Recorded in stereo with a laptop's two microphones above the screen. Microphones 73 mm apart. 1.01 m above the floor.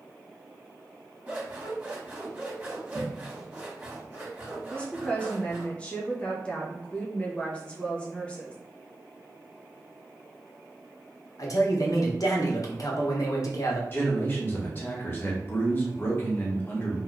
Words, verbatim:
This proposed amendment should without doubt include midwives as well as nurses. I tell you, they made a dandy-looking couple when they were together. Generations of attackers had bruised, broken, and under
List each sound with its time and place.
1.3 s scissors: 20° right (ahead or behind), 1.6 m
4.7 s a woman speaking: 15° left (ahead or behind), 0.7 m
11.4 s a man speaking: 55° left (ahead or behind), 0.7 m
13.9 s a man speaking: 30° left (ahead or behind), 1.2 m